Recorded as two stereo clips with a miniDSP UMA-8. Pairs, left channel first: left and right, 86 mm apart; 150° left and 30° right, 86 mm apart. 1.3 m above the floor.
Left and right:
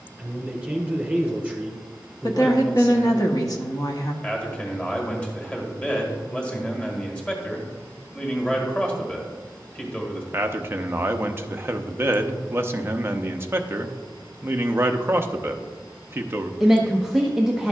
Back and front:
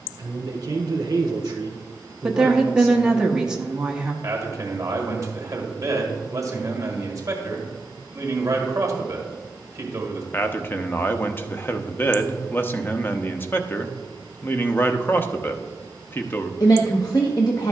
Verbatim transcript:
And when they came to the hazel tree... But there had been another reason why... Atherton and I went to the head of the bed, Lessingham and the inspector, leaning right across the bed, peeked over the... Atherton and I went to the head of the bed, Lessingham and the inspector, leaning right across the bed, peeped over... It meant complete independence.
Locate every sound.
0.2 s a man speaking: 10° right, 1.3 m
2.2 s a woman speaking: 50° left, 1.0 m
4.2 s a man speaking: 15° left, 1.7 m
10.3 s a man speaking: 150° right, 0.7 m
16.6 s a woman speaking: 175° right, 0.7 m